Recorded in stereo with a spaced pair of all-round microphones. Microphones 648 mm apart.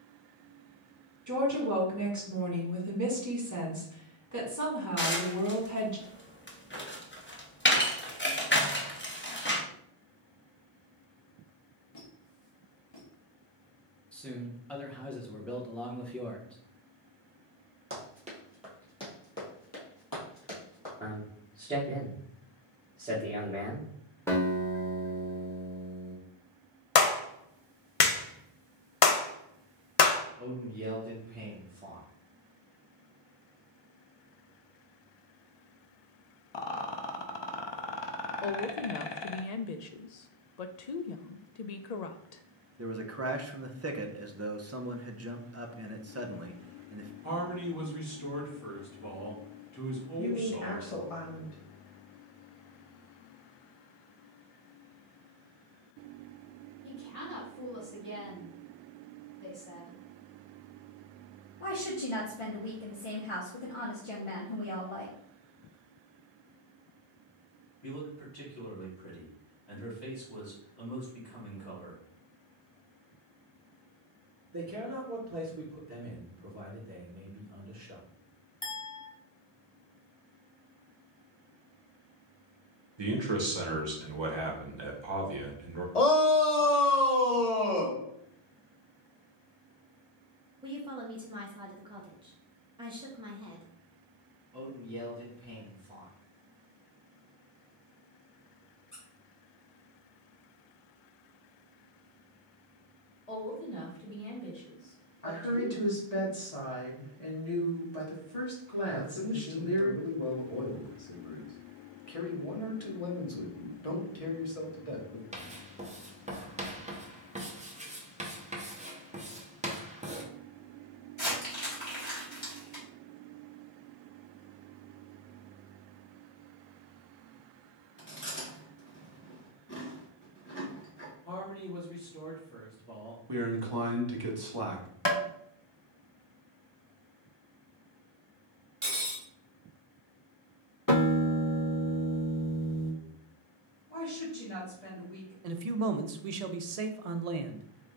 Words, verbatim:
George awoke next morning with a misty sense that somehow the world had... Soon, other houses were built along the fjord. Um, step in, said the young man. Odin yelled in pain, fought. Old enough to be ambitious, but too young to be corrupt. There was a crash from the thicket as though someone had jumped up in it suddenly. And if harmony was restored first of all to his old you mean soul. Axelband. You cannot fool us again, they said. Why should she not spend a week in the same house with an honest young man whom we all like? He looked particularly pretty, and her face was a most becoming color. They care not what place we put them in, provided they may be under shut. The interest centers in what happened at Pavia in North. Oh! Will you follow me to my side of the cottage? I shook my head. Odin yelled in pain and fought. Old enough to be ambitious. I hurried to his bedside and knew by the first glance that the chandelier really well oiled, said Bruce. Carry one or two lemons with you. Don't tear yourself to death with them. Harmony was restored first of all. We are inclined to get slack. Why should she not spend a week? In a few moments we shall be safe on land.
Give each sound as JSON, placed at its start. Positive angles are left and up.
{"t": 1.3, "sound": "a woman speaking", "side_deg": -25, "distance_m": 1.4}
{"t": 5.0, "sound": "dishes clattering", "side_deg": 20, "distance_m": 0.7}
{"t": 11.9, "sound": "a squeak", "side_deg": 60, "distance_m": 1.6}
{"t": 14.1, "sound": "a man speaking", "side_deg": 0, "distance_m": 1.0}
{"t": 17.9, "sound": "running footsteps", "side_deg": -20, "distance_m": 2.0}
{"t": 21.0, "sound": "a man speaking", "side_deg": -10, "distance_m": 1.8}
{"t": 24.3, "sound": "a guitar", "side_deg": 5, "distance_m": 1.3}
{"t": 26.9, "sound": "a clap", "side_deg": 55, "distance_m": 0.7}
{"t": 30.4, "sound": "a man speaking", "side_deg": -15, "distance_m": 1.2}
{"t": 36.5, "sound": "a rattle", "side_deg": 45, "distance_m": 0.5}
{"t": 38.4, "sound": "a woman speaking", "side_deg": 75, "distance_m": 0.6}
{"t": 42.8, "sound": "a man speaking", "side_deg": -25, "distance_m": 0.6}
{"t": 47.2, "sound": "a man speaking", "side_deg": 25, "distance_m": 1.7}
{"t": 50.2, "sound": "a woman speaking", "side_deg": 55, "distance_m": 1.0}
{"t": 56.8, "sound": "a woman speaking", "side_deg": 15, "distance_m": 2.0}
{"t": 61.6, "sound": "a woman speaking", "side_deg": 50, "distance_m": 1.0}
{"t": 67.8, "sound": "a man speaking", "side_deg": 40, "distance_m": 2.5}
{"t": 74.5, "sound": "a man speaking", "side_deg": -35, "distance_m": 2.5}
{"t": 78.6, "sound": "a clink", "side_deg": 70, "distance_m": 1.3}
{"t": 83.0, "sound": "a man speaking", "side_deg": -45, "distance_m": 1.1}
{"t": 86.0, "sound": "a shout", "side_deg": 70, "distance_m": 1.1}
{"t": 90.6, "sound": "a woman speaking", "side_deg": -10, "distance_m": 1.2}
{"t": 94.5, "sound": "a man speaking", "side_deg": -5, "distance_m": 1.6}
{"t": 98.9, "sound": "a squeak", "side_deg": 50, "distance_m": 2.5}
{"t": 103.3, "sound": "a woman speaking", "side_deg": 75, "distance_m": 2.5}
{"t": 105.2, "sound": "a woman speaking", "side_deg": 70, "distance_m": 1.9}
{"t": 108.9, "sound": "a man speaking", "side_deg": 60, "distance_m": 1.3}
{"t": 115.3, "sound": "writing", "side_deg": -10, "distance_m": 0.7}
{"t": 121.2, "sound": "crumpling", "side_deg": 45, "distance_m": 2.5}
{"t": 128.0, "sound": "chewing", "side_deg": 20, "distance_m": 2.5}
{"t": 131.2, "sound": "a man speaking", "side_deg": 10, "distance_m": 1.7}
{"t": 133.3, "sound": "a man speaking", "side_deg": -35, "distance_m": 1.1}
{"t": 135.1, "sound": "tapping", "side_deg": 40, "distance_m": 0.8}
{"t": 138.8, "sound": "cutlery clinking", "side_deg": -45, "distance_m": 1.5}
{"t": 140.9, "sound": "a guitar", "side_deg": 30, "distance_m": 2.5}
{"t": 143.9, "sound": "a woman speaking", "side_deg": 60, "distance_m": 2.5}
{"t": 145.4, "sound": "a man speaking", "side_deg": -70, "distance_m": 0.7}